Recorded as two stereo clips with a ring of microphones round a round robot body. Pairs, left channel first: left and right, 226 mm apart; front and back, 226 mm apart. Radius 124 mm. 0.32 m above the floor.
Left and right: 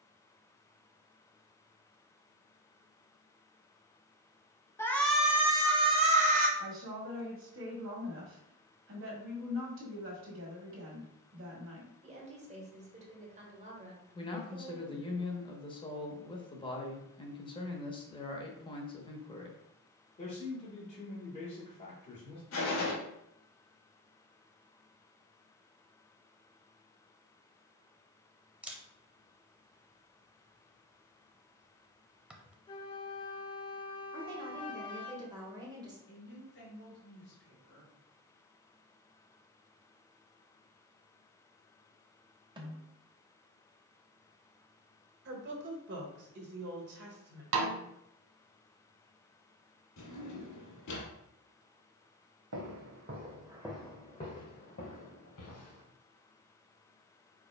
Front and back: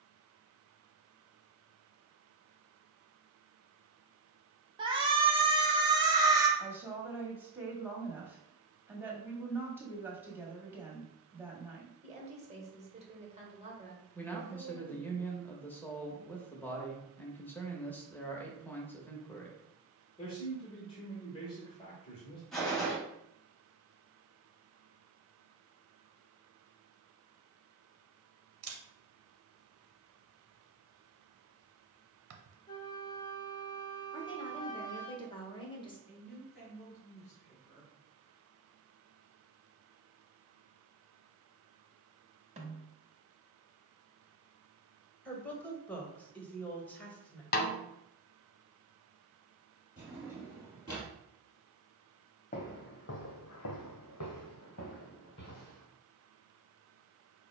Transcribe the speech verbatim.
I saw that I had stayed long enough, and that we were not to be left together again that night. The empty spaces between the candelabra We now make the consider the union of the soul with the body, and concerning this there are eight points of inquiry. There seem to be too many basic factors missing. Aren't they having variably devouring and just a newfangled newspaper? Her book of books is the Old Testament.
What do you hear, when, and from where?
4.8 s a shout: 150° left, 1.0 m; by 6.5 s 115° right, 1.2 m
6.6 s a woman speaking: 100° right, 1.7 m
12.0 s a woman speaking: 135° right, 1.6 m
14.2 s a man speaking: 70° left, 0.8 m
20.2 s a man speaking: 50° left, 1.1 m
22.5 s a gunshot: 85° left, 1.2 m
28.6 s a camera shutter: 175° right, 1.0 m
32.7 s a flute: 50° left, 0.5 m
34.1 s a woman speaking: 40° right, 1.0 m
36.1 s a woman speaking: 60° left, 2.5 m
42.6 s a snare drum: 145° right, 1.1 m
45.2 s a woman speaking: 80° right, 1.5 m
47.5 s a snare drum: 50° right, 0.6 m
50.0 s a drawer: 75° left, 2 m
52.5 s footsteps: 60° right, 1.0 m; by 55.9 s 60° left, 1.8 m